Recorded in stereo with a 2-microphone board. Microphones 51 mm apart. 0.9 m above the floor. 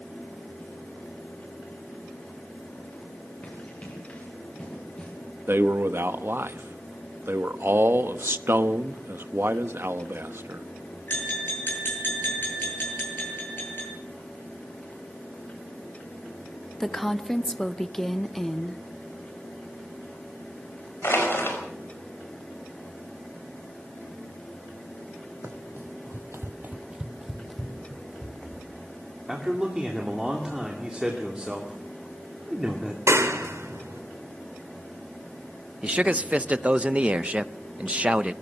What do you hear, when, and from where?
3.4 s running footsteps: 30° left (ahead or behind), 8.5 m; by 5.1 s 20° left (ahead or behind), 9 m
5.5 s a man speaking: 50° right (ahead or behind), 1.0 m
11.1 s tapping: 45° left (ahead or behind), 9.5 m
16.8 s a woman speaking: 10° left (ahead or behind), 0.7 m
21.0 s crushing: 50° left (ahead or behind), 5 m
25.4 s running footsteps: 60° right (ahead or behind), 2.5 m; by 28.7 s 20° left (ahead or behind), 3.5 m
29.3 s a man speaking: 20° right (ahead or behind), 2.5 m
33.1 s a clap: 65° right (ahead or behind), 2.5 m
35.8 s a man speaking: 25° right (ahead or behind), 0.5 m